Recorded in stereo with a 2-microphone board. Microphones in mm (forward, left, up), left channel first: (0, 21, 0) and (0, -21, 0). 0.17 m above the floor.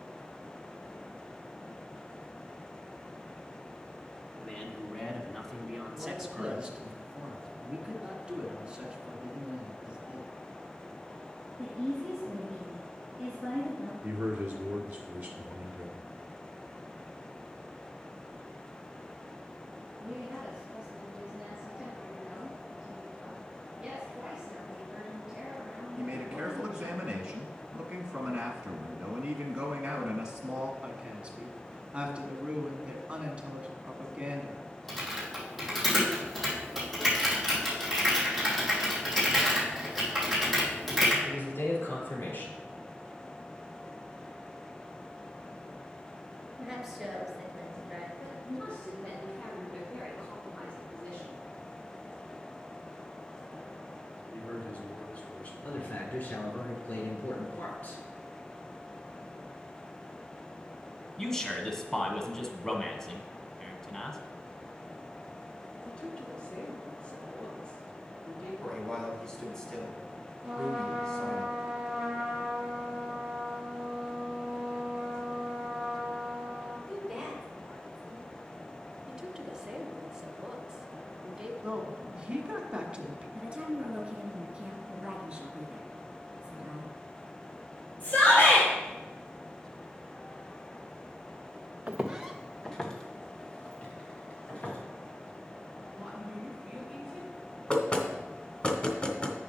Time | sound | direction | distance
4.4 | a man speaking | 20° left (ahead or behind) | 1.4 m
6.0 | a man speaking | 25° right (ahead or behind) | 1.7 m
11.6 | a woman speaking | 10° left (ahead or behind) | 2.5 m
14.0 | a man speaking | 30° right (ahead or behind) | 1.5 m
20.0 | a woman speaking | 20° right (ahead or behind) | 3.5 m
26.0 | a man speaking | 15° right (ahead or behind) | 1.4 m
30.8 | a woman speaking | 30° right (ahead or behind) | 1.2 m
34.9 | typing on a keyboard | centre (ahead or behind) | 3 m
41.2 | a man speaking | 60° left (ahead or behind) | 3.5 m
46.6 | a woman speaking | 5° right (ahead or behind) | 3 m
48.2 | a woman speaking | 25° left (ahead or behind) | 1.9 m
54.3 | a man speaking | 35° left (ahead or behind) | 2.5 m
55.6 | a man speaking | 50° left (ahead or behind) | 1.5 m
61.2 | a man speaking | 10° left (ahead or behind) | 1.2 m
65.8 | a woman speaking | 25° left (ahead or behind) | 2.5 m
68.6 | a man speaking | 15° left (ahead or behind) | 1.5 m
70.4 | a trumpet | 20° right (ahead or behind) | 1.6 m
76.9 | a woman speaking | 5° right (ahead or behind) | 4 m
79.1 | a woman speaking | 20° right (ahead or behind) | 1.2 m
81.6 | a woman speaking | 30° right (ahead or behind) | 1.2 m
83.3 | a woman speaking | 30° right (ahead or behind) | 3 m
88.0 | a shout | 45° left (ahead or behind) | 3.5 m
91.9 | footsteps | 35° right (ahead or behind) | 0.8 m
95.9 | a woman speaking | 5° left (ahead or behind) | 1.7 m
97.7 | knocking | 30° left (ahead or behind) | 1.2 m